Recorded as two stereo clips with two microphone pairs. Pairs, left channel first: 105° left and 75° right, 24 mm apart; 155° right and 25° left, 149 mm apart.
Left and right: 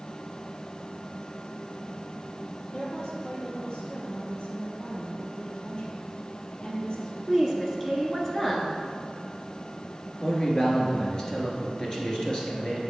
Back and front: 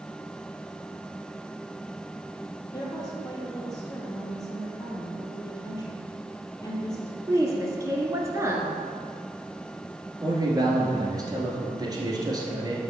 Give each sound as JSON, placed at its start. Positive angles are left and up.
{"t": 2.7, "sound": "a woman speaking", "azimuth_deg": 145, "distance_m": 2.5}
{"t": 7.3, "sound": "a woman speaking", "azimuth_deg": 60, "distance_m": 1.4}
{"t": 10.2, "sound": "a man speaking", "azimuth_deg": 70, "distance_m": 1.8}